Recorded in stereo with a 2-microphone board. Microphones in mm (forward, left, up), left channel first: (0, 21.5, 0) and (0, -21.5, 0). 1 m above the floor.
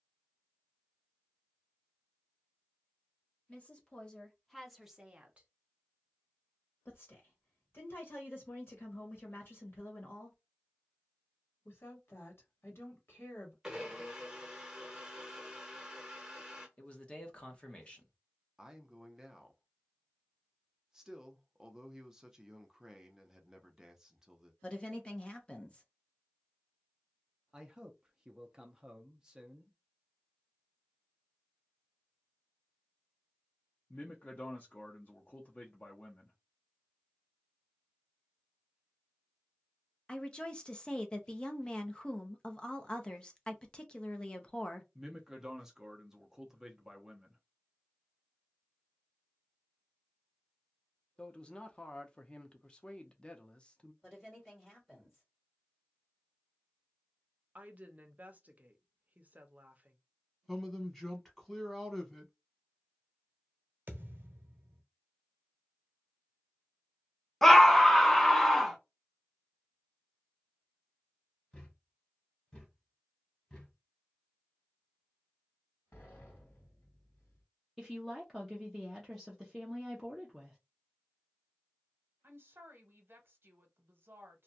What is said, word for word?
Missus Poyser has her say out. But stay, didn't I tell you this morning to come home with your mattress and pillow and all? Without that, I don't care about... It was the day of confirmation. I am going now. Still, although he was such a young crane and had never danced until the... But if anything happens... I hope he will come home soon. Mimic Adonis gardens were cultivated by women. I rejoice to say that the young man whom, of all others, I particularly abhor... Mimic Adonis gardens were cultivated by women. Though it was not hard for him to persuade Daedalus to... But if anything happens... I didn't investigate, he said, laughing. Some of them jumped clear out of it. Ah! If you like, I'll give you the address of the family I boarded with. I'm sorry we vexed you at the bazaar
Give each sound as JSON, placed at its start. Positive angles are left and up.
{"t": 3.5, "sound": "a woman speaking", "side_deg": 30, "distance_m": 1.2}
{"t": 6.8, "sound": "a woman speaking", "side_deg": 60, "distance_m": 1.1}
{"t": 11.7, "sound": "a woman speaking", "side_deg": 75, "distance_m": 1.6}
{"t": 13.6, "sound": "a blender", "side_deg": -10, "distance_m": 0.8}
{"t": 16.8, "sound": "a man speaking", "side_deg": 25, "distance_m": 0.9}
{"t": 18.6, "sound": "a man speaking", "side_deg": -15, "distance_m": 0.6}
{"t": 24.6, "sound": "a woman speaking", "side_deg": 25, "distance_m": 0.7}
{"t": 27.5, "sound": "a man speaking", "side_deg": -20, "distance_m": 0.6}
{"t": 33.9, "sound": "a man speaking", "side_deg": 35, "distance_m": 0.6}
{"t": 40.1, "sound": "a woman speaking", "side_deg": 20, "distance_m": 0.6}
{"t": 45.0, "sound": "a man speaking", "side_deg": -15, "distance_m": 0.7}
{"t": 51.2, "sound": "a man speaking", "side_deg": 20, "distance_m": 0.6}
{"t": 54.0, "sound": "a woman speaking", "side_deg": 25, "distance_m": 1.3}
{"t": 57.5, "sound": "a woman speaking", "side_deg": -40, "distance_m": 0.6}
{"t": 60.5, "sound": "a man speaking", "side_deg": 5, "distance_m": 1.2}
{"t": 63.9, "sound": "a thud", "side_deg": -50, "distance_m": 1.0}
{"t": 67.4, "sound": "a scream", "side_deg": 5, "distance_m": 0.6}
{"t": 71.5, "sound": "a thud", "side_deg": 25, "distance_m": 1.5}
{"t": 75.9, "sound": "a sliding door", "side_deg": 60, "distance_m": 1.7}
{"t": 77.8, "sound": "a woman speaking", "side_deg": 0, "distance_m": 0.7}
{"t": 82.2, "sound": "a woman speaking", "side_deg": -65, "distance_m": 1.0}